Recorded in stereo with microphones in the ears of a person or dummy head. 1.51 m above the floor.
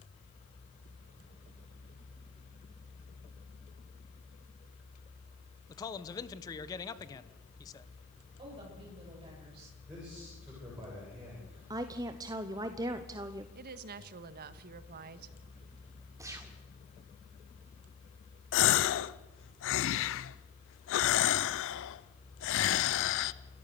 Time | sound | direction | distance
5.7 | a man speaking | 25° left (ahead or behind) | 1.2 m
8.4 | a woman speaking | 35° right (ahead or behind) | 7.5 m
9.8 | a man speaking | 10° right (ahead or behind) | 8 m
11.7 | a woman speaking | 20° right (ahead or behind) | 0.9 m
13.6 | a woman speaking | 55° right (ahead or behind) | 1.3 m
16.2 | a gunshot | 15° right (ahead or behind) | 1.9 m
18.5 | a gasp | 75° left (ahead or behind) | 0.7 m